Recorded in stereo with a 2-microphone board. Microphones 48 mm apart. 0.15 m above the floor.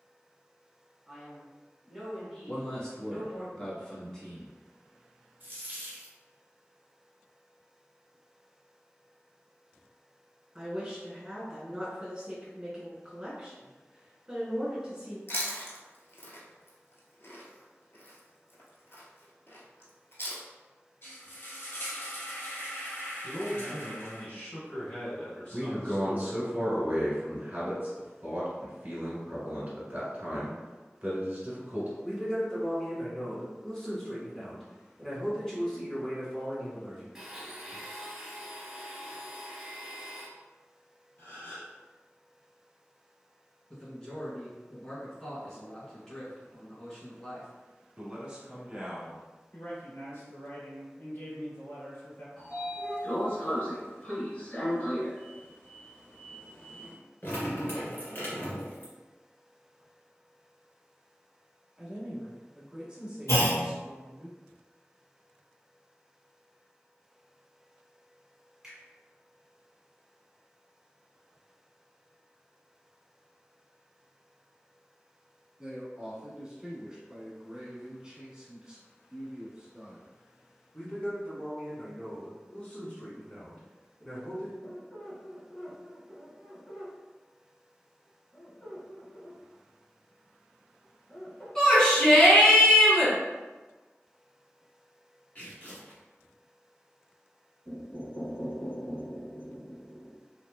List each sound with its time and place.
1.1 s a man speaking: 10° right (ahead or behind), 1.4 m
2.5 s a man speaking: 20° left (ahead or behind), 1.2 m
5.4 s a dropped coin: 50° right (ahead or behind), 1.0 m
10.6 s a woman speaking: 20° right (ahead or behind), 1.9 m
15.3 s chewing: 60° left (ahead or behind), 0.7 m
21.0 s frying: 60° left (ahead or behind), 1.8 m
23.2 s a man speaking: 30° left (ahead or behind), 1.7 m
25.5 s a man speaking: 35° right (ahead or behind), 1.3 m
32.0 s a man speaking: 15° left (ahead or behind), 1.1 m
37.1 s a blender: 10° right (ahead or behind), 1.2 m
41.2 s a gasp: 60° left (ahead or behind), 1.4 m
43.7 s a man speaking: 20° left (ahead or behind), 1.7 m
48.0 s a man speaking: 25° right (ahead or behind), 1.1 m
49.5 s a man speaking: 55° left (ahead or behind), 2.0 m
52.4 s a sliding door: 30° left (ahead or behind), 1.3 m
57.2 s dripping: 45° left (ahead or behind), 1.6 m
61.8 s a woman speaking: 20° right (ahead or behind), 1.1 m
63.3 s a clunk: 75° left (ahead or behind), 0.9 m
68.6 s a finger snap: 10° right (ahead or behind), 1.6 m
75.6 s a man speaking: 15° right (ahead or behind), 1.0 m
80.7 s a man speaking: 25° left (ahead or behind), 1.3 m
84.6 s a squeak: 25° left (ahead or behind), 1.2 m
91.5 s a shout: 20° left (ahead or behind), 1.2 m
95.3 s tearing paper: 40° left (ahead or behind), 1.9 m
97.7 s knocking: 20° left (ahead or behind), 1.3 m